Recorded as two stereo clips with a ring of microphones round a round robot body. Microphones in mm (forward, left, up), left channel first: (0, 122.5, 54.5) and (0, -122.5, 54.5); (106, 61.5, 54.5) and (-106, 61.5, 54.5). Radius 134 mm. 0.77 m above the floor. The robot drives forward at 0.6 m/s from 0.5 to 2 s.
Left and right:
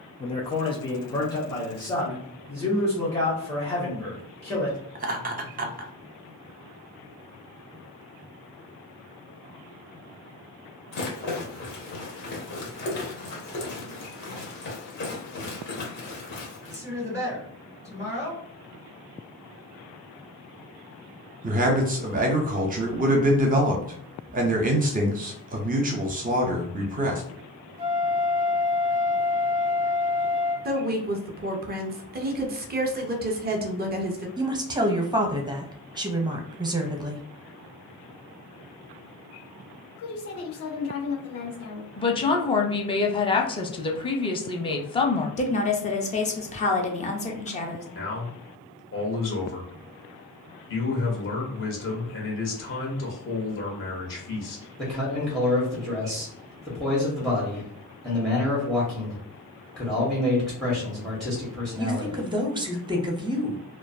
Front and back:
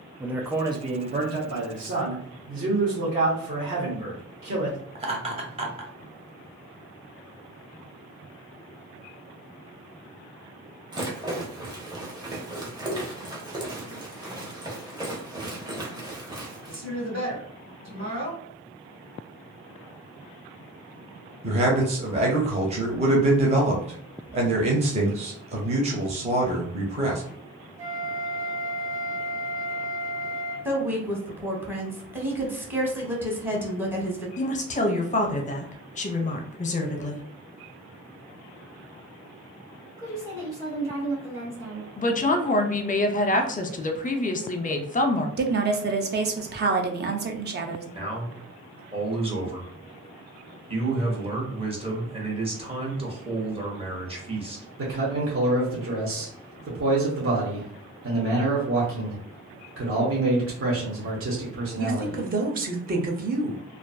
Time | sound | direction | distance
0.2 | a man speaking | 110° left | 0.6 m
5.0 | laughter | 130° right | 0.6 m
10.9 | a rattle | 115° left | 1.0 m
16.7 | a woman speaking | 165° right | 1.7 m
21.4 | a man speaking | 130° right | 0.6 m
27.8 | a flute | 135° right | 0.6 m
30.6 | a woman speaking | 105° right | 0.6 m
34.4 | a woman speaking | 25° right | 0.6 m
40.0 | a woman speaking | 105° left | 1.1 m
42.0 | a woman speaking | 30° left | 0.5 m
45.4 | a woman speaking | 145° left | 0.6 m
48.0 | a man speaking | 120° left | 1.0 m
54.8 | a man speaking | straight behind | 0.9 m
61.8 | a woman speaking | 155° right | 0.6 m